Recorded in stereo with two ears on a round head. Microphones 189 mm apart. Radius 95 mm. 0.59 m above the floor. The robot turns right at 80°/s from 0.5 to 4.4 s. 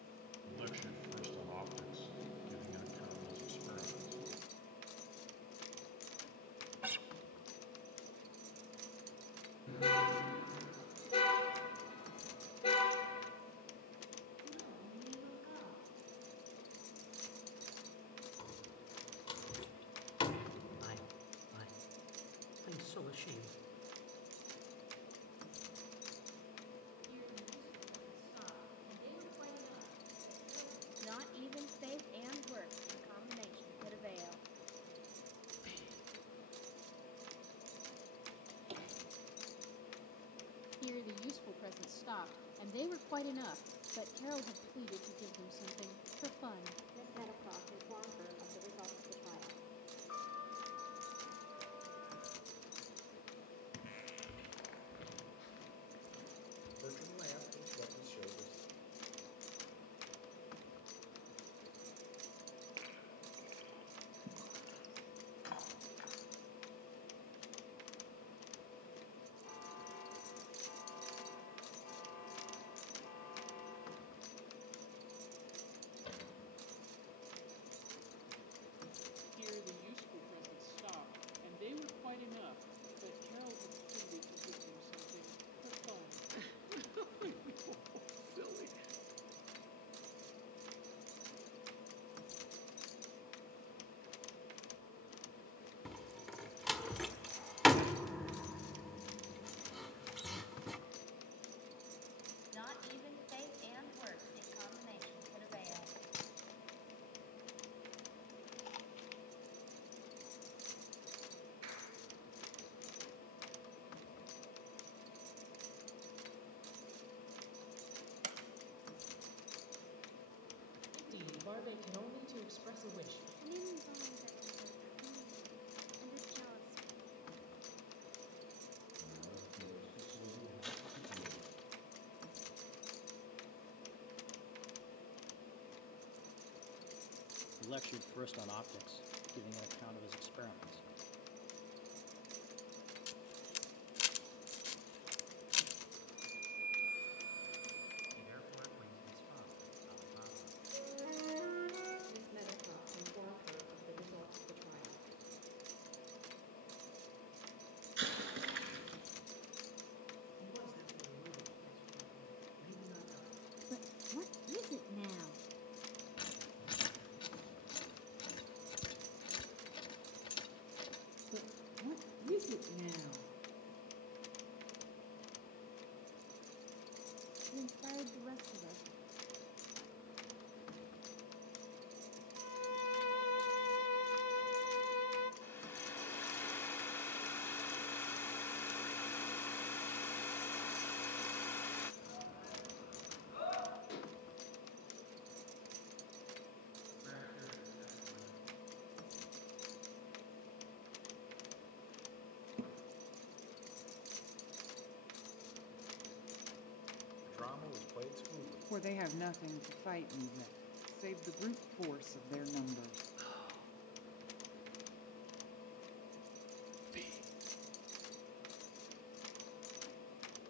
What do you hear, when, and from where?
0.5 s a man speaking: 95° right, 3 m; by 4.2 s 160° right, 3 m
6.8 s a guitar: 10° right (ahead or behind), 0.5 m
9.7 s a car horn: 25° left (ahead or behind), 3.5 m
14.4 s a woman speaking: 65° right (ahead or behind), 4.5 m
18.4 s a door slam: 25° left (ahead or behind), 1.7 m
20.8 s a man speaking: 55° left (ahead or behind), 2 m
27.1 s a woman speaking: 70° right (ahead or behind), 3 m
31.0 s a woman speaking: 5° right (ahead or behind), 1.0 m
35.6 s whispering: 75° left (ahead or behind), 3.5 m
38.3 s a drawer: 35° right (ahead or behind), 6.5 m
40.8 s a woman speaking: 20° left (ahead or behind), 0.8 m
46.9 s a woman speaking: 10° right (ahead or behind), 2.0 m
50.1 s a trumpet: 75° left (ahead or behind), 2.5 m
53.7 s footsteps: 40° left (ahead or behind), 2.5 m; by 56.7 s 65° left (ahead or behind), 7 m
56.8 s a man speaking: 45° left (ahead or behind), 2.5 m
62.8 s a gasp: 20° right (ahead or behind), 3.5 m
65.5 s cutlery clinking: 75° left (ahead or behind), 2.5 m
69.4 s a buzzer: 40° left (ahead or behind), 7 m
76.0 s a cupboard door: 30° left (ahead or behind), 3 m
79.4 s a woman speaking: 35° right (ahead or behind), 1.4 m
86.3 s a giggle: 50° right (ahead or behind), 1.0 m
95.8 s a door slam: centre (ahead or behind), 1.5 m
102.5 s a woman speaking: 10° left (ahead or behind), 4 m
105.7 s a bell: 35° left (ahead or behind), 0.5 m
111.6 s a clap: 85° right, 7 m
118.2 s a sliding door: 35° right (ahead or behind), 1.1 m
120.9 s a woman speaking: 20° right (ahead or behind), 2.5 m
123.4 s a woman speaking: 55° right (ahead or behind), 0.9 m
129.0 s a man speaking: 25° right (ahead or behind), 5 m
130.6 s an explosion: centre (ahead or behind), 0.8 m
137.6 s a man speaking: 25° left (ahead or behind), 0.6 m
143.1 s a camera shutter: 75° left (ahead or behind), 0.6 m
146.2 s a flute: 55° right (ahead or behind), 7.5 m
148.2 s a man speaking: 75° right (ahead or behind), 3.5 m
150.7 s a flute: 50° right (ahead or behind), 2 m
152.1 s a woman speaking: 45° right (ahead or behind), 2.5 m
158.0 s an explosion: 60° right (ahead or behind), 4 m
160.4 s a man speaking: 50° left (ahead or behind), 7.5 m
163.7 s a woman speaking: 5° right (ahead or behind), 0.7 m
166.2 s a squeak: 25° left (ahead or behind), 0.5 m
171.3 s a woman speaking: 45° right (ahead or behind), 1.5 m
177.5 s a woman speaking: 15° right (ahead or behind), 0.7 m
182.4 s a violin: 70° left (ahead or behind), 0.9 m
185.4 s a hair dryer: 10° left (ahead or behind), 0.6 m
192.0 s a shout: 45° left (ahead or behind), 7.5 m
193.9 s dishes clattering: 50° left (ahead or behind), 0.8 m
197.0 s a man speaking: 55° right (ahead or behind), 6 m
202.6 s a thud: 45° right (ahead or behind), 4 m
207.2 s a man speaking: centre (ahead or behind), 2.5 m
208.7 s a woman speaking: 40° left (ahead or behind), 0.8 m
213.2 s whispering: 50° right (ahead or behind), 9.5 m
216.8 s whispering: 40° right (ahead or behind), 0.8 m